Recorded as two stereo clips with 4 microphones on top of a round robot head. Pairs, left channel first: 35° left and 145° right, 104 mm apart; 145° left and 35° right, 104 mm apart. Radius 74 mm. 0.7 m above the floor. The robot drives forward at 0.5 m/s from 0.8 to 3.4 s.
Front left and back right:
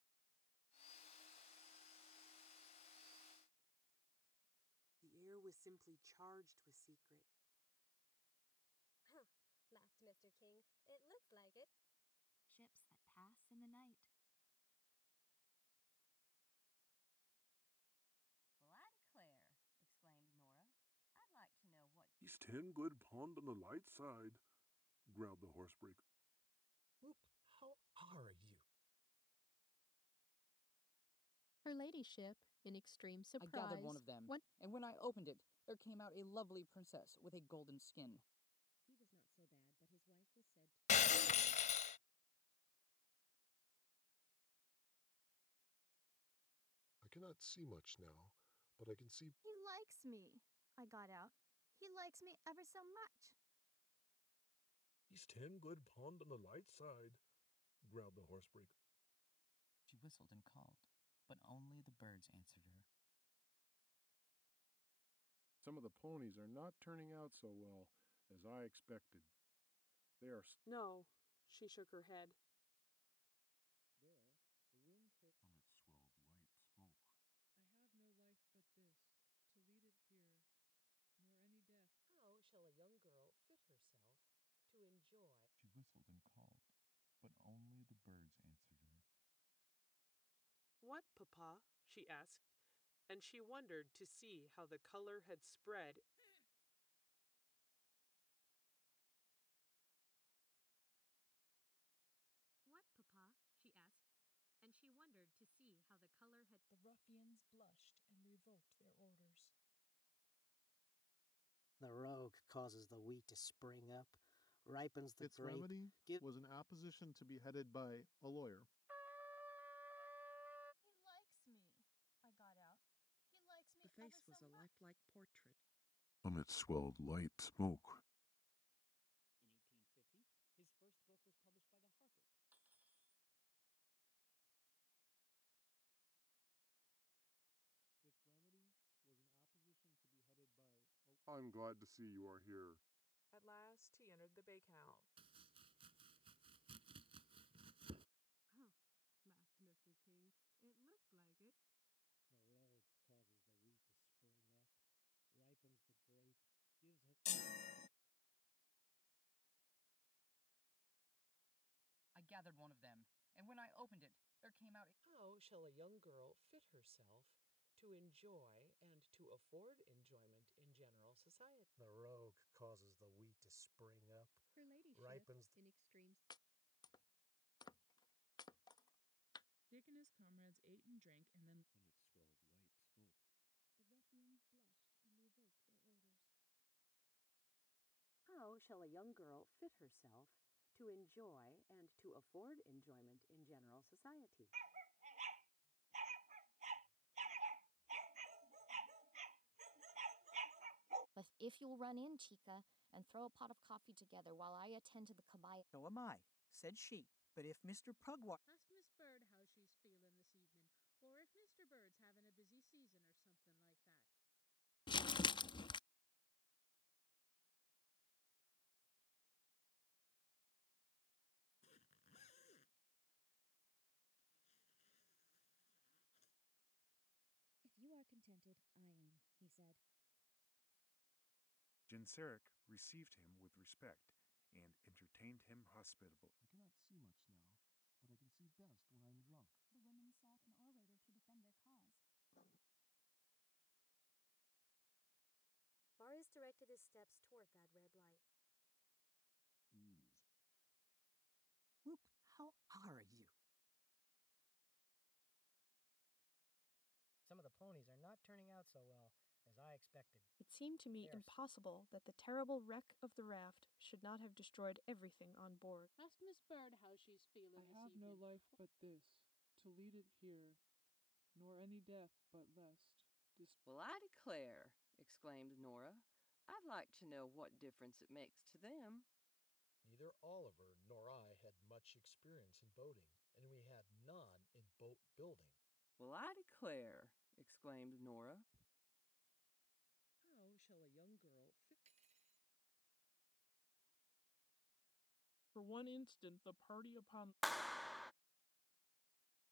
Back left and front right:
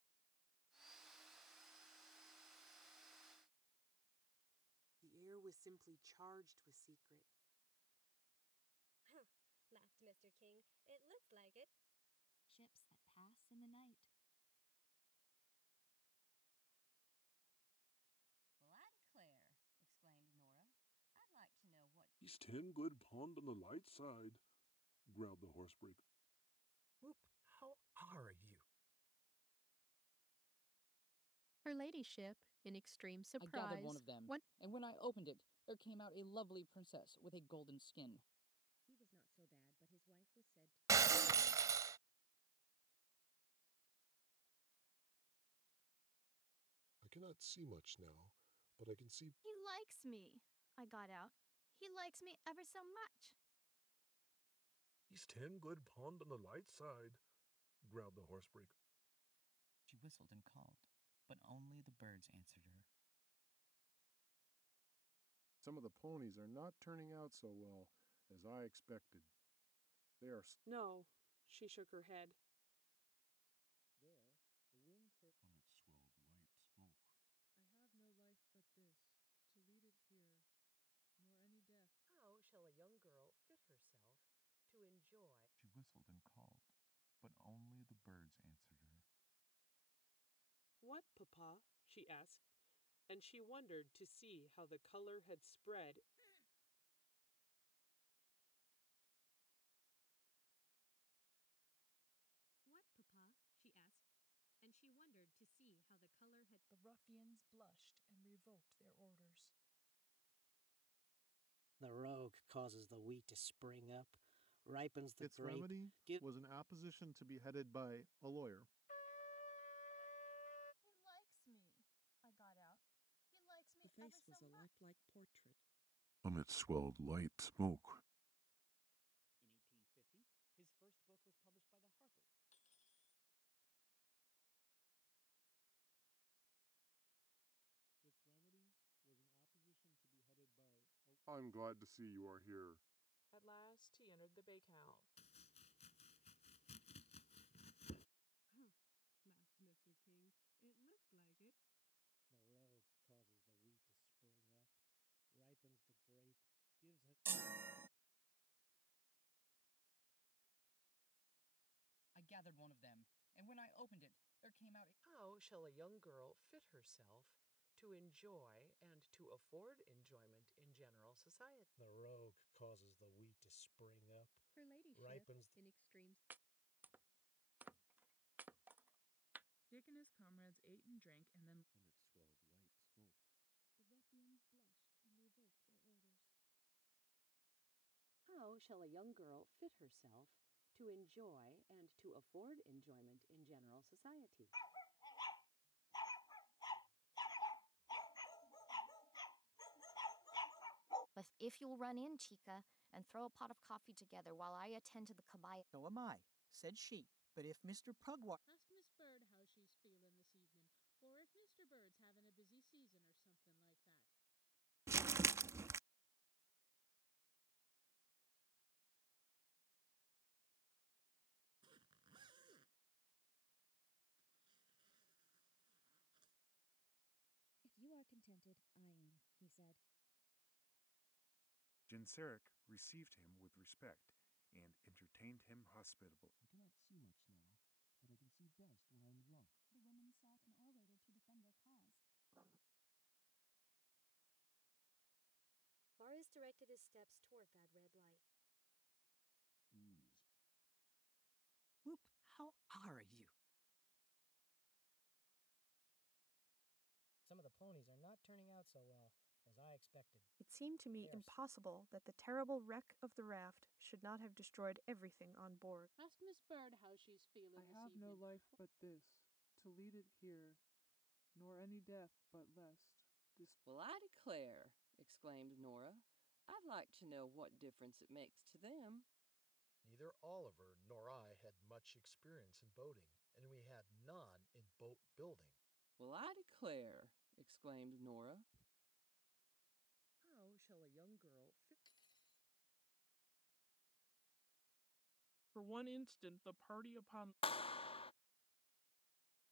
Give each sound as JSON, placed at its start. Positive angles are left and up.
{"t": 5.0, "sound": "a woman speaking", "azimuth_deg": -90}
{"t": 9.1, "sound": "a woman speaking", "azimuth_deg": -25}
{"t": 12.5, "sound": "a woman speaking", "azimuth_deg": 110}
{"t": 18.6, "sound": "a woman speaking", "azimuth_deg": -40}
{"t": 22.2, "sound": "a man speaking", "azimuth_deg": 145}
{"t": 27.0, "sound": "a man speaking", "azimuth_deg": -105}
{"t": 31.6, "sound": "a woman speaking", "azimuth_deg": 55}
{"t": 33.4, "sound": "a man speaking", "azimuth_deg": 95}
{"t": 38.9, "sound": "a woman speaking", "azimuth_deg": 60}
{"t": 40.9, "sound": "breaking glass", "azimuth_deg": 25}
{"t": 47.0, "sound": "a man speaking", "azimuth_deg": -45}
{"t": 49.4, "sound": "a woman speaking", "azimuth_deg": -130}
{"t": 55.1, "sound": "a man speaking", "azimuth_deg": 50}
{"t": 59.9, "sound": "a man speaking", "azimuth_deg": -15}
{"t": 65.6, "sound": "a man speaking", "azimuth_deg": -80}
{"t": 70.7, "sound": "a woman speaking", "azimuth_deg": -15}
{"t": 74.0, "sound": "a man speaking", "azimuth_deg": -150}
{"t": 75.4, "sound": "a man speaking", "azimuth_deg": -35}
{"t": 77.6, "sound": "a woman speaking", "azimuth_deg": -160}
{"t": 82.1, "sound": "a woman speaking", "azimuth_deg": -110}
{"t": 85.6, "sound": "a man speaking", "azimuth_deg": -125}
{"t": 90.8, "sound": "a woman speaking", "azimuth_deg": 125}
{"t": 96.2, "sound": "laughter", "azimuth_deg": 85}
{"t": 102.7, "sound": "a woman speaking", "azimuth_deg": 135}
{"t": 106.7, "sound": "a woman speaking", "azimuth_deg": 55}
{"t": 111.8, "sound": "a man speaking", "azimuth_deg": -15}
{"t": 115.2, "sound": "a man speaking", "azimuth_deg": 10}
{"t": 118.9, "sound": "a trumpet", "azimuth_deg": 140}
{"t": 120.8, "sound": "a woman speaking", "azimuth_deg": 90}
{"t": 123.8, "sound": "a woman speaking", "azimuth_deg": 115}
{"t": 126.2, "sound": "a man speaking", "azimuth_deg": 5}
{"t": 129.4, "sound": "a man speaking", "azimuth_deg": 65}
{"t": 132.5, "sound": "cutlery clinking", "azimuth_deg": 140}
{"t": 138.0, "sound": "a man speaking", "azimuth_deg": 100}
{"t": 141.3, "sound": "a man speaking", "azimuth_deg": -90}
{"t": 143.3, "sound": "a woman speaking", "azimuth_deg": 100}
{"t": 145.2, "sound": "chopping", "azimuth_deg": 175}
{"t": 148.5, "sound": "a woman speaking", "azimuth_deg": 145}
{"t": 152.3, "sound": "a man speaking", "azimuth_deg": 50}
{"t": 157.2, "sound": "a chime", "azimuth_deg": 35}
{"t": 162.2, "sound": "a man speaking", "azimuth_deg": 135}
{"t": 165.0, "sound": "a woman speaking", "azimuth_deg": -120}
{"t": 171.8, "sound": "a man speaking", "azimuth_deg": 155}
{"t": 174.6, "sound": "a woman speaking", "azimuth_deg": -135}
{"t": 176.3, "sound": "chopping", "azimuth_deg": 30}
{"t": 179.7, "sound": "a woman speaking", "azimuth_deg": -140}
{"t": 181.7, "sound": "a man speaking", "azimuth_deg": 25}
{"t": 183.8, "sound": "a woman speaking", "azimuth_deg": 180}
{"t": 188.3, "sound": "a woman speaking", "azimuth_deg": -35}
{"t": 194.5, "sound": "a dog barking", "azimuth_deg": -160}
{"t": 201.2, "sound": "a woman speaking", "azimuth_deg": -130}
{"t": 205.7, "sound": "a man speaking", "azimuth_deg": -10}
{"t": 208.5, "sound": "a woman speaking", "azimuth_deg": 95}
{"t": 214.9, "sound": "crumpling", "azimuth_deg": 20}
{"t": 221.6, "sound": "a zipper", "azimuth_deg": 15}
{"t": 227.6, "sound": "a woman speaking", "azimuth_deg": 180}
{"t": 231.9, "sound": "a man speaking", "azimuth_deg": 90}
{"t": 236.4, "sound": "a man speaking", "azimuth_deg": 130}
{"t": 239.7, "sound": "a woman speaking", "azimuth_deg": 105}
{"t": 242.3, "sound": "writing", "azimuth_deg": 35}
{"t": 246.0, "sound": "a woman speaking", "azimuth_deg": -30}
{"t": 249.7, "sound": "a man speaking", "azimuth_deg": 100}
{"t": 251.8, "sound": "a man speaking", "azimuth_deg": -135}
{"t": 257.3, "sound": "a man speaking", "azimuth_deg": 110}
{"t": 260.4, "sound": "a woman speaking", "azimuth_deg": 20}
{"t": 266.0, "sound": "a woman speaking", "azimuth_deg": 0}
{"t": 267.6, "sound": "a woman speaking", "azimuth_deg": -160}
{"t": 273.7, "sound": "a woman speaking", "azimuth_deg": -45}
{"t": 279.8, "sound": "a man speaking", "azimuth_deg": 60}
{"t": 286.0, "sound": "a woman speaking", "azimuth_deg": -35}
{"t": 288.5, "sound": "writing", "azimuth_deg": -175}
{"t": 290.2, "sound": "a woman speaking", "azimuth_deg": 30}
{"t": 291.9, "sound": "cutlery clinking", "azimuth_deg": -165}
{"t": 295.6, "sound": "a woman speaking", "azimuth_deg": 60}
{"t": 297.4, "sound": "a clap", "azimuth_deg": 125}